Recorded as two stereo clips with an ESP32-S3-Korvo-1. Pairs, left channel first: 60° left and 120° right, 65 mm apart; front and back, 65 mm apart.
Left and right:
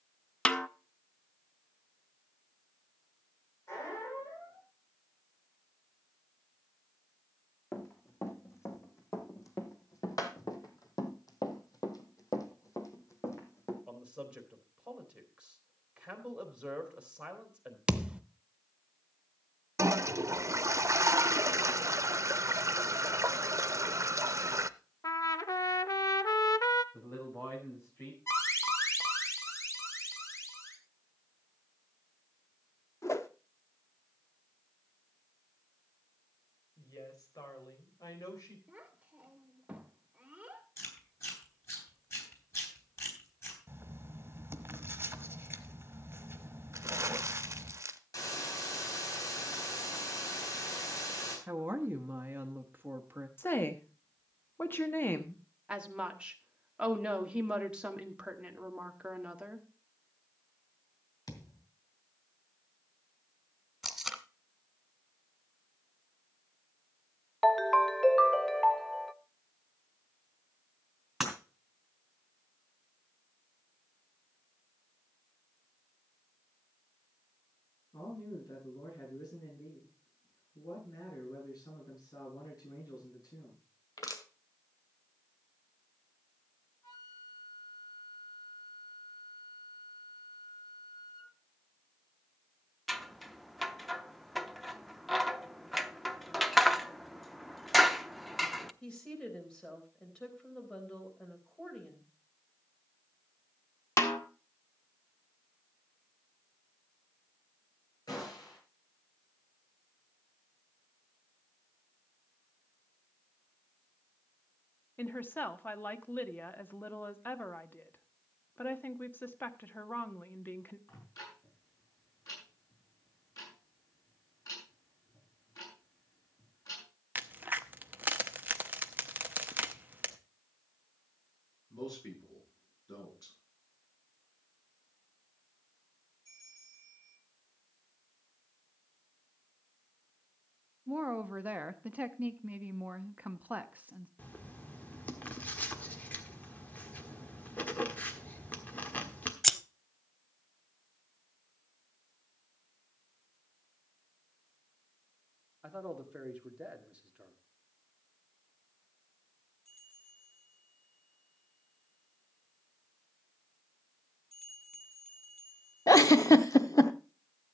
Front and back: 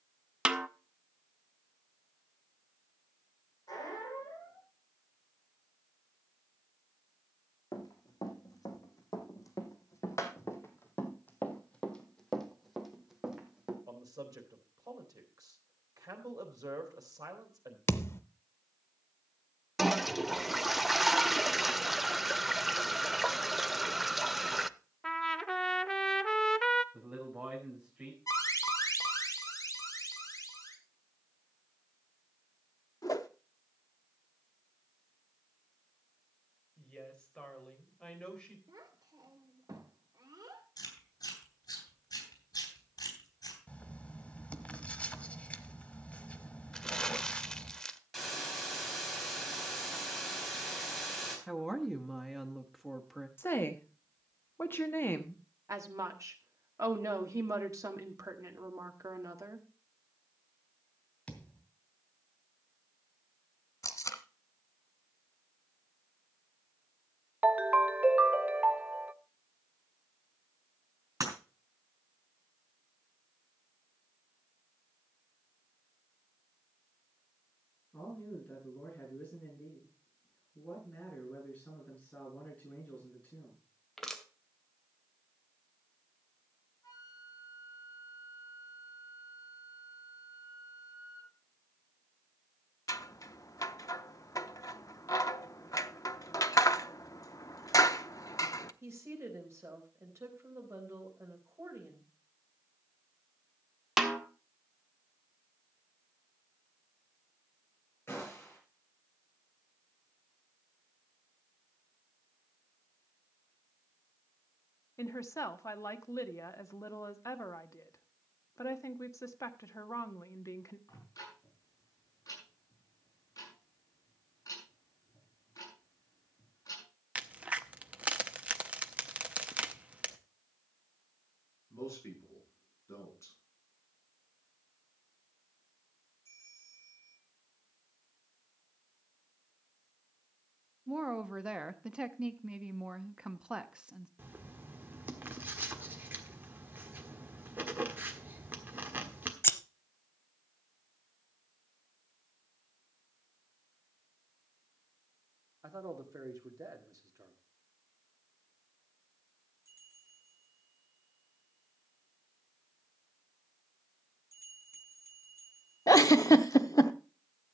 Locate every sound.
0.5 s a snare drum: 120° left, 0.6 m
3.7 s a squeak: 20° left, 8 m
7.7 s running footsteps: 10° left, 3 m; by 13.8 s 105° left, 2.5 m
13.9 s a man speaking: 170° left, 3 m
17.9 s a thud: 45° right, 0.7 m
19.8 s a toilet flushing: 90° right, 0.5 m
25.0 s a trumpet: 80° left, 0.6 m
26.9 s a man speaking: 105° left, 4.5 m
28.3 s an alarm: 20° left, 2 m
33.0 s a whoosh: 20° left, 0.8 m
36.8 s a woman speaking: 80° left, 4 m
38.7 s a child speaking: 170° left, 2.0 m
40.8 s chewing: 15° left, 3.5 m
43.7 s writing: 70° right, 1.3 m
46.7 s crumpling: 80° right, 1.1 m
48.1 s a hiss: 90° left, 4.5 m
51.5 s a woman speaking: 95° right, 1.2 m
53.4 s a woman speaking: 30° left, 1.1 m
55.7 s a woman speaking: 170° left, 1.7 m
61.3 s a thud: 75° left, 2.5 m
63.8 s tape being pulled: 30° right, 1.6 m
67.4 s a ringtone: 145° left, 0.6 m
71.2 s breaking glass: 155° left, 3.5 m
77.9 s a man speaking: 70° left, 7.5 m
84.0 s crushing: 85° left, 1.7 m
86.8 s a flute: 35° left, 8.5 m
92.9 s scissors: 30° right, 0.6 m
98.8 s a woman speaking: 135° left, 3.5 m
104.0 s a snare drum: 100° left, 1.7 m
108.1 s a gunshot: 55° left, 8 m
115.0 s a woman speaking: 10° left, 1.0 m
120.9 s ticking: 30° left, 7 m
127.2 s a crack: 135° right, 0.7 m
131.7 s a man speaking: 45° left, 8 m
136.2 s a bell: 50° left, 9.5 m
140.9 s a woman speaking: 125° right, 0.8 m
144.2 s writing: 125° left, 1.4 m
149.4 s scissors: 25° right, 0.6 m
155.6 s a man speaking: 175° left, 2 m
159.7 s a bell: 145° left, 4.5 m
165.9 s a giggle: 30° left, 0.7 m